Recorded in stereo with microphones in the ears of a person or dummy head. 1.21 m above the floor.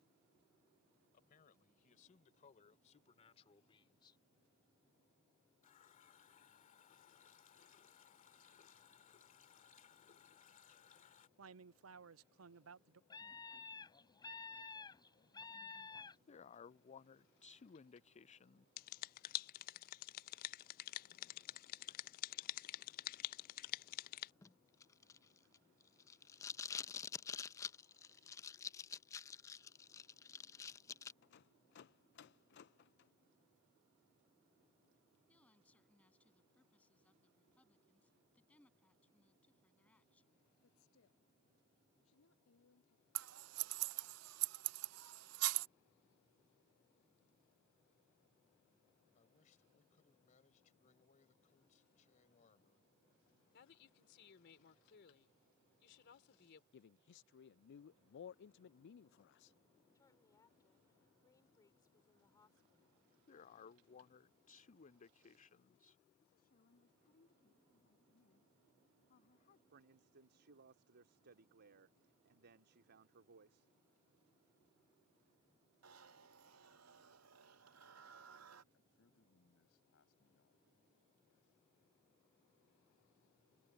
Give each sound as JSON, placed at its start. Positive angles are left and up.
{"t": 1.1, "sound": "a man speaking", "side_deg": 45}
{"t": 5.6, "sound": "a running tap", "side_deg": 45}
{"t": 11.4, "sound": "a man speaking", "side_deg": -70}
{"t": 13.1, "sound": "a scream", "side_deg": 30}
{"t": 16.3, "sound": "a man speaking", "side_deg": 40}
{"t": 18.8, "sound": "a finger snap", "side_deg": 50}
{"t": 24.4, "sound": "tape being pulled", "side_deg": 10}
{"t": 31.2, "sound": "a rattle", "side_deg": 60}
{"t": 35.3, "sound": "a woman speaking", "side_deg": 5}
{"t": 40.6, "sound": "a woman speaking", "side_deg": 80}
{"t": 43.1, "sound": "scissors", "side_deg": -85}
{"t": 49.1, "sound": "a man speaking", "side_deg": 40}
{"t": 53.5, "sound": "a woman speaking", "side_deg": 60}
{"t": 56.7, "sound": "a man speaking", "side_deg": 65}
{"t": 60.0, "sound": "a woman speaking", "side_deg": 25}
{"t": 63.3, "sound": "a man speaking", "side_deg": 45}
{"t": 66.2, "sound": "a woman speaking", "side_deg": 50}
{"t": 69.7, "sound": "a man speaking", "side_deg": -50}
{"t": 75.8, "sound": "a zipper", "side_deg": -80}
{"t": 78.7, "sound": "a man speaking", "side_deg": 80}